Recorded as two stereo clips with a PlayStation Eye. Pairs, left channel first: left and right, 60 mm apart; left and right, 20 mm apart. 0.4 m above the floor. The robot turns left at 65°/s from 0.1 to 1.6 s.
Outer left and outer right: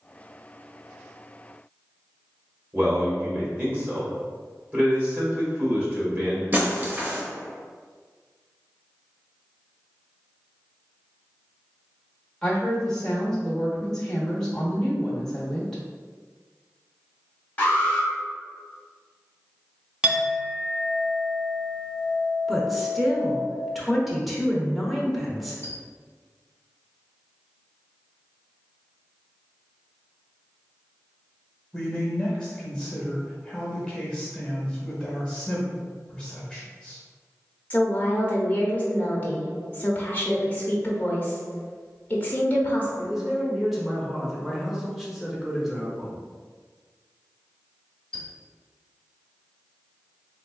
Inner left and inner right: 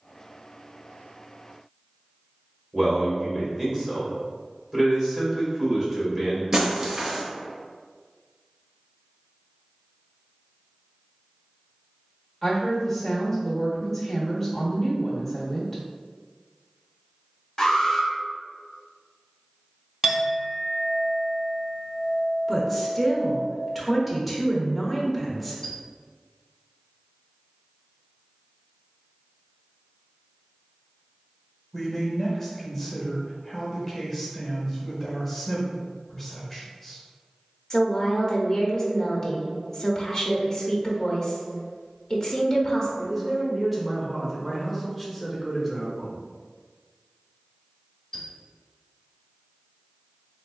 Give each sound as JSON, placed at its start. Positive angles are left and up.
{"t": 2.7, "sound": "a man speaking", "side_deg": -25, "distance_m": 1.7}
{"t": 6.5, "sound": "breaking glass", "side_deg": -30, "distance_m": 0.9}
{"t": 12.4, "sound": "a woman speaking", "side_deg": 5, "distance_m": 1.2}
{"t": 17.6, "sound": "an alarm", "side_deg": 20, "distance_m": 1.3}
{"t": 20.0, "sound": "a clink", "side_deg": -20, "distance_m": 1.1}
{"t": 22.5, "sound": "a woman speaking", "side_deg": 0, "distance_m": 0.8}
{"t": 25.6, "sound": "a squeak", "side_deg": 25, "distance_m": 0.6}
{"t": 31.7, "sound": "a man speaking", "side_deg": 0, "distance_m": 1.0}
{"t": 37.7, "sound": "a woman speaking", "side_deg": 25, "distance_m": 1.0}
{"t": 43.0, "sound": "a man speaking", "side_deg": -5, "distance_m": 1.0}
{"t": 48.1, "sound": "a squeak", "side_deg": 20, "distance_m": 0.8}